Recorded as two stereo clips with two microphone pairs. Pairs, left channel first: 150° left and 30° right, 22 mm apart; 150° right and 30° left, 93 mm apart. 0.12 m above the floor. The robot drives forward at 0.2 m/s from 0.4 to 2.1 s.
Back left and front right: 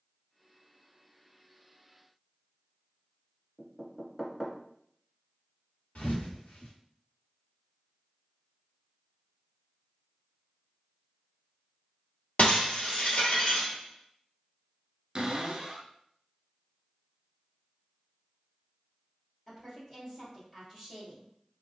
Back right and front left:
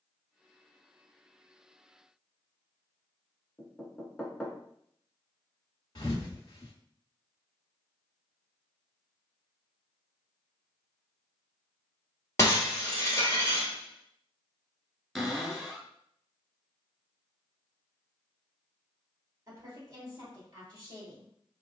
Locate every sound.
3.6 s knocking: 100° right, 0.8 m
6.0 s a thud: 170° left, 0.9 m
12.4 s breaking glass: 160° left, 1.2 m
15.2 s a cupboard door: 65° right, 0.7 m
19.5 s a woman speaking: 80° left, 1.9 m